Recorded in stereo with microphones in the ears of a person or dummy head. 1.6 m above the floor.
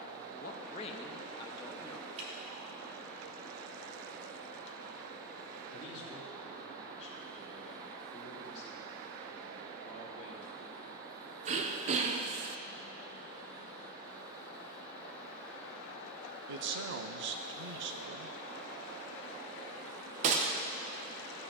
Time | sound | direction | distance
0.3 | a man speaking | 50° left (ahead or behind) | 1.0 m
2.2 | dripping | 35° right (ahead or behind) | 2.5 m
5.7 | a man speaking | 40° left (ahead or behind) | 3.5 m
11.4 | throat clearing | 35° right (ahead or behind) | 0.6 m
16.5 | a man speaking | 65° right (ahead or behind) | 0.7 m
20.2 | a gunshot | 40° right (ahead or behind) | 1.1 m